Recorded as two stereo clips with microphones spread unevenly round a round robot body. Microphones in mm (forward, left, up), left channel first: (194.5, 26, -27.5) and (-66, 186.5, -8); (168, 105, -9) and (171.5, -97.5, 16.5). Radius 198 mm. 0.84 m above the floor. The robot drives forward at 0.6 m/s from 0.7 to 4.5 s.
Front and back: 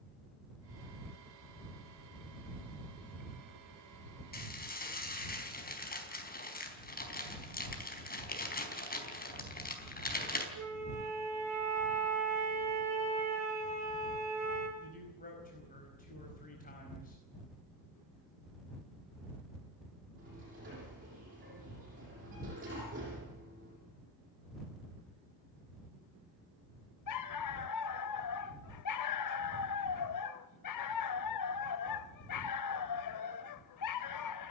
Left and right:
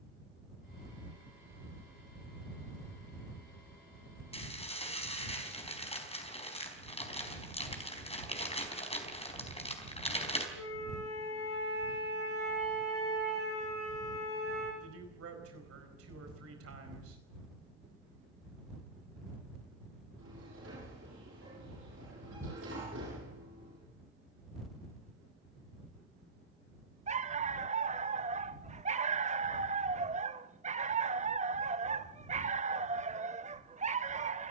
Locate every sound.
4.3 s dishes clattering: 30° left, 4.5 m
10.6 s a flute: 115° left, 7.5 m
14.8 s a man speaking: 100° right, 4.5 m
20.2 s a sliding door: 140° right, 6.5 m
27.1 s a dog barking: 40° right, 0.9 m